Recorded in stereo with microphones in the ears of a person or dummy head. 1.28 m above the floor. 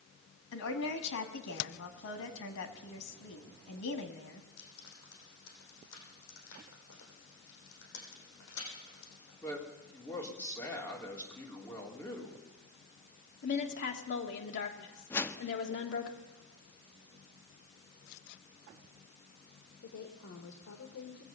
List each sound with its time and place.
0.5 s a woman speaking: 85° left, 1.9 m
4.6 s frying: 85° left, 5.5 m
9.4 s a man speaking: 10° left (ahead or behind), 3 m
13.4 s a woman speaking: 60° left (ahead or behind), 1.4 m
15.1 s a whoosh: 10° left (ahead or behind), 0.5 m
19.8 s a woman speaking: 70° left (ahead or behind), 1.8 m